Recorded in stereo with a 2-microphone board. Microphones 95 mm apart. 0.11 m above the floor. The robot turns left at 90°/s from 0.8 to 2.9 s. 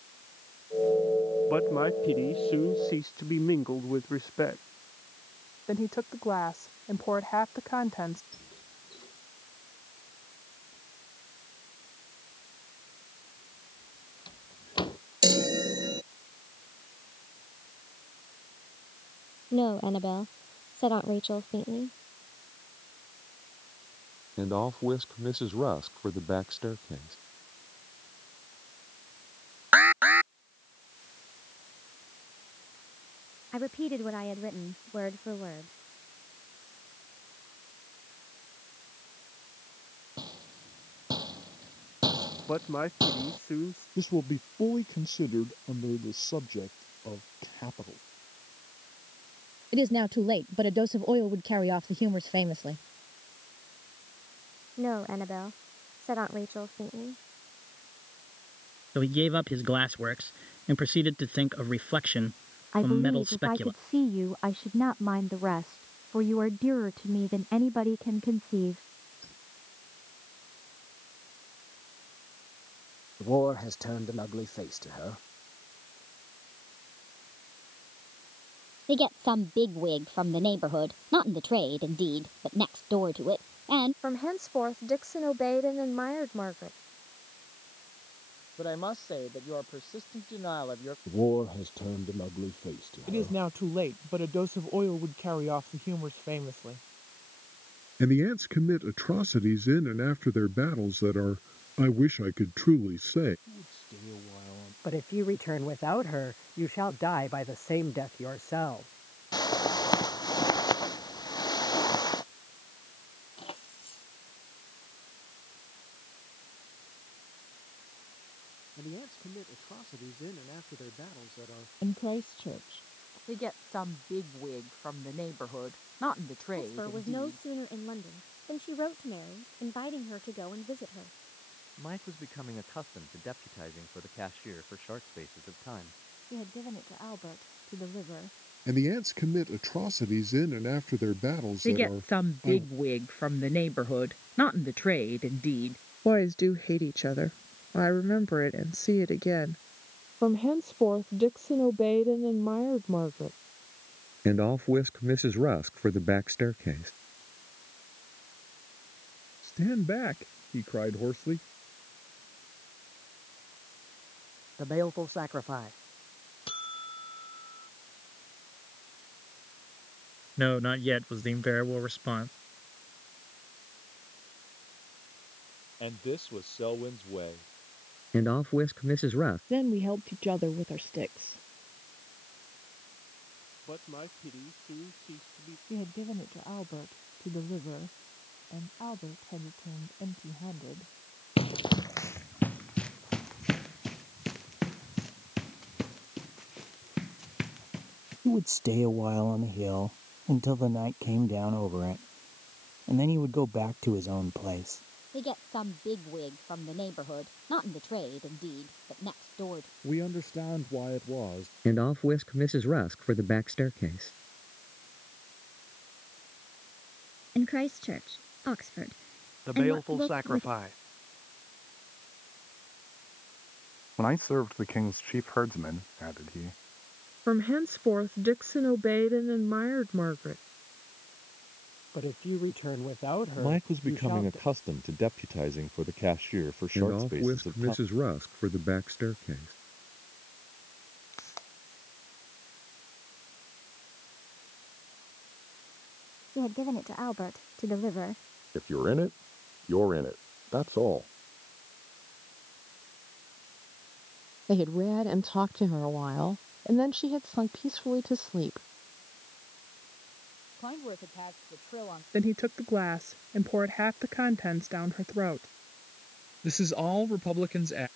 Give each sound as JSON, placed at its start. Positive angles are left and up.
{"t": 1.5, "sound": "a man speaking", "azimuth_deg": 165}
{"t": 5.7, "sound": "a woman speaking", "side_deg": 35}
{"t": 8.3, "sound": "a squeak", "side_deg": 55}
{"t": 15.2, "sound": "a chime", "side_deg": -45}
{"t": 19.5, "sound": "a woman speaking", "side_deg": 60}
{"t": 24.4, "sound": "a man speaking", "side_deg": -5}
{"t": 29.7, "sound": "an alarm", "side_deg": -20}
{"t": 33.5, "sound": "a woman speaking", "side_deg": 10}
{"t": 40.2, "sound": "a rattle", "side_deg": -45}
{"t": 42.5, "sound": "a man speaking", "side_deg": 20}
{"t": 44.0, "sound": "a man speaking", "side_deg": 45}
{"t": 49.7, "sound": "a woman speaking", "side_deg": -50}
{"t": 54.8, "sound": "a woman speaking", "side_deg": -20}
{"t": 59.0, "sound": "a man speaking", "side_deg": -15}
{"t": 62.7, "sound": "a woman speaking", "side_deg": -5}
{"t": 69.2, "sound": "a squeak", "side_deg": -25}
{"t": 73.2, "sound": "a man speaking", "side_deg": 40}
{"t": 78.9, "sound": "a woman speaking", "side_deg": -50}
{"t": 84.0, "sound": "a woman speaking", "side_deg": 0}
{"t": 88.6, "sound": "a woman speaking", "side_deg": 45}
{"t": 91.1, "sound": "a man speaking", "side_deg": 45}
{"t": 93.1, "sound": "a woman speaking", "side_deg": -25}
{"t": 98.0, "sound": "a man speaking", "side_deg": -25}
{"t": 103.5, "sound": "a man speaking", "side_deg": 85}
{"t": 104.8, "sound": "a woman speaking", "side_deg": 35}
{"t": 109.3, "sound": "a whoosh", "side_deg": 45}
{"t": 113.4, "sound": "keys jangling", "side_deg": 75}
{"t": 118.8, "sound": "a man speaking", "side_deg": 55}
{"t": 121.8, "sound": "a woman speaking", "side_deg": 60}
{"t": 123.3, "sound": "a woman speaking", "side_deg": 10}
{"t": 126.6, "sound": "a woman speaking", "side_deg": 50}
{"t": 131.8, "sound": "a man speaking", "side_deg": 10}
{"t": 136.3, "sound": "a woman speaking", "side_deg": 40}
{"t": 138.7, "sound": "a man speaking", "side_deg": -35}
{"t": 141.7, "sound": "a woman speaking", "side_deg": 20}
{"t": 146.1, "sound": "a woman speaking", "side_deg": 40}
{"t": 150.2, "sound": "a woman speaking", "side_deg": 0}
{"t": 154.2, "sound": "a man speaking", "side_deg": -25}
{"t": 159.4, "sound": "a man speaking", "side_deg": 35}
{"t": 164.6, "sound": "a man speaking", "side_deg": -25}
{"t": 166.5, "sound": "a buzzer", "side_deg": 70}
{"t": 170.4, "sound": "a man speaking", "side_deg": -5}
{"t": 175.8, "sound": "a man speaking", "side_deg": 85}
{"t": 178.1, "sound": "a man speaking", "side_deg": 15}
{"t": 179.5, "sound": "a woman speaking", "side_deg": -15}
{"t": 183.7, "sound": "a man speaking", "side_deg": 75}
{"t": 185.7, "sound": "a woman speaking", "side_deg": 70}
{"t": 191.4, "sound": "running footsteps", "side_deg": 85}
{"t": 198.2, "sound": "a man speaking", "side_deg": -35}
{"t": 205.1, "sound": "a woman speaking", "side_deg": 70}
{"t": 209.8, "sound": "a man speaking", "side_deg": 40}
{"t": 211.7, "sound": "a man speaking", "side_deg": 10}
{"t": 217.3, "sound": "a woman speaking", "side_deg": 0}
{"t": 219.5, "sound": "a man speaking", "side_deg": -10}
{"t": 224.0, "sound": "a man speaking", "side_deg": 15}
{"t": 227.3, "sound": "a woman speaking", "side_deg": -25}
{"t": 231.9, "sound": "a woman speaking", "side_deg": 70}
{"t": 233.4, "sound": "a man speaking", "side_deg": -30}
{"t": 236.8, "sound": "a man speaking", "side_deg": -25}
{"t": 241.1, "sound": "a pop", "side_deg": 30}
{"t": 246.3, "sound": "a woman speaking", "side_deg": 35}
{"t": 248.6, "sound": "a man speaking", "side_deg": -25}
{"t": 254.5, "sound": "a woman speaking", "side_deg": -10}
{"t": 260.6, "sound": "a woman speaking", "side_deg": 75}
{"t": 262.1, "sound": "a woman speaking", "side_deg": -35}
{"t": 266.4, "sound": "a man speaking", "side_deg": -5}